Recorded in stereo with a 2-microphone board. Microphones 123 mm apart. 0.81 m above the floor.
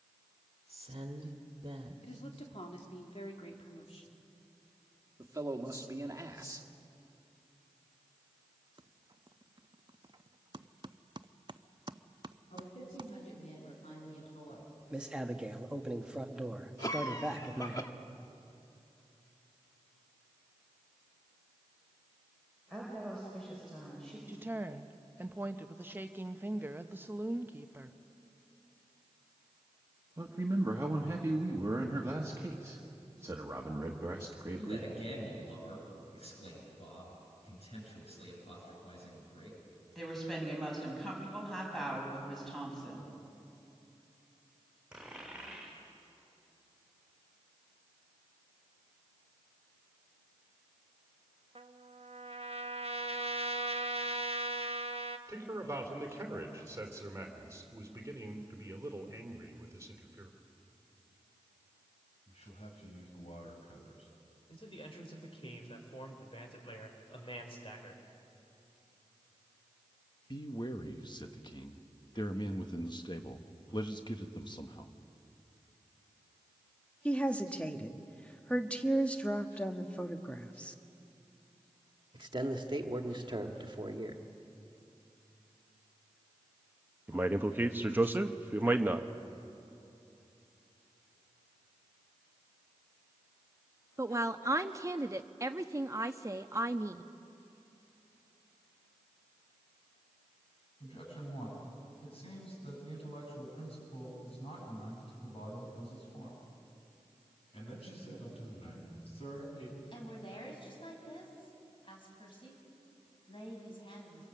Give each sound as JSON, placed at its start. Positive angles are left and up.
{"t": 0.7, "sound": "a woman speaking", "side_deg": -45, "distance_m": 1.6}
{"t": 2.0, "sound": "a woman speaking", "side_deg": 60, "distance_m": 2.5}
{"t": 5.2, "sound": "a man speaking", "side_deg": -30, "distance_m": 1.6}
{"t": 8.8, "sound": "typing on a keyboard", "side_deg": -40, "distance_m": 0.6}
{"t": 12.5, "sound": "a woman speaking", "side_deg": 75, "distance_m": 7.5}
{"t": 14.9, "sound": "a man speaking", "side_deg": -10, "distance_m": 1.5}
{"t": 16.8, "sound": "a cough", "side_deg": 30, "distance_m": 1.7}
{"t": 22.7, "sound": "a woman speaking", "side_deg": 5, "distance_m": 4.5}
{"t": 24.3, "sound": "a woman speaking", "side_deg": -20, "distance_m": 0.9}
{"t": 30.2, "sound": "a man speaking", "side_deg": -25, "distance_m": 1.4}
{"t": 34.6, "sound": "a man speaking", "side_deg": 65, "distance_m": 9.0}
{"t": 40.0, "sound": "a woman speaking", "side_deg": 0, "distance_m": 6.5}
{"t": 44.9, "sound": "a dropped coin", "side_deg": -10, "distance_m": 7.5}
{"t": 51.5, "sound": "a trumpet", "side_deg": -60, "distance_m": 0.8}
{"t": 55.3, "sound": "a man speaking", "side_deg": -25, "distance_m": 3.0}
{"t": 62.3, "sound": "a man speaking", "side_deg": 70, "distance_m": 4.0}
{"t": 64.5, "sound": "a man speaking", "side_deg": 55, "distance_m": 3.5}
{"t": 70.3, "sound": "a man speaking", "side_deg": 40, "distance_m": 1.3}
{"t": 77.0, "sound": "a woman speaking", "side_deg": 10, "distance_m": 1.2}
{"t": 82.1, "sound": "a man speaking", "side_deg": -45, "distance_m": 1.6}
{"t": 87.1, "sound": "a man speaking", "side_deg": -15, "distance_m": 0.9}
{"t": 94.0, "sound": "a woman speaking", "side_deg": -25, "distance_m": 0.8}
{"t": 100.8, "sound": "a man speaking", "side_deg": 55, "distance_m": 8.0}
{"t": 107.5, "sound": "a man speaking", "side_deg": 60, "distance_m": 7.5}
{"t": 109.9, "sound": "a woman speaking", "side_deg": 50, "distance_m": 5.0}